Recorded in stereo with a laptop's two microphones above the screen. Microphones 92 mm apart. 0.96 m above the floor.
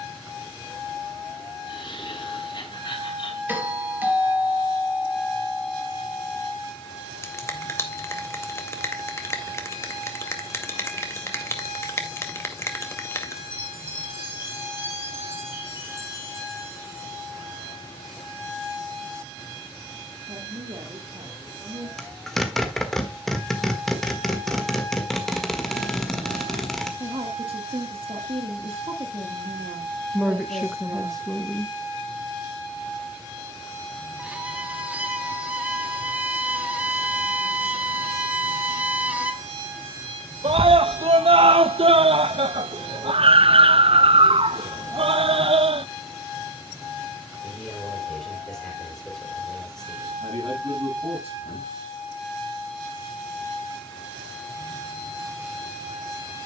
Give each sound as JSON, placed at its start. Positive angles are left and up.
{"t": 1.7, "sound": "laughter", "side_deg": 55, "distance_m": 3.5}
{"t": 3.5, "sound": "a doorbell", "side_deg": -20, "distance_m": 3.0}
{"t": 7.2, "sound": "a finger snap", "side_deg": 25, "distance_m": 1.9}
{"t": 13.5, "sound": "a chime", "side_deg": -25, "distance_m": 2.0}
{"t": 20.3, "sound": "a woman speaking", "side_deg": -60, "distance_m": 1.9}
{"t": 22.0, "sound": "a zipper", "side_deg": 5, "distance_m": 1.4}
{"t": 27.0, "sound": "a woman speaking", "side_deg": -85, "distance_m": 1.6}
{"t": 30.1, "sound": "a woman speaking", "side_deg": 5, "distance_m": 0.5}
{"t": 34.2, "sound": "a violin", "side_deg": -15, "distance_m": 0.6}
{"t": 40.4, "sound": "a scream", "side_deg": -75, "distance_m": 0.6}
{"t": 47.4, "sound": "a man speaking", "side_deg": 5, "distance_m": 3.5}
{"t": 50.2, "sound": "a man speaking", "side_deg": -85, "distance_m": 7.0}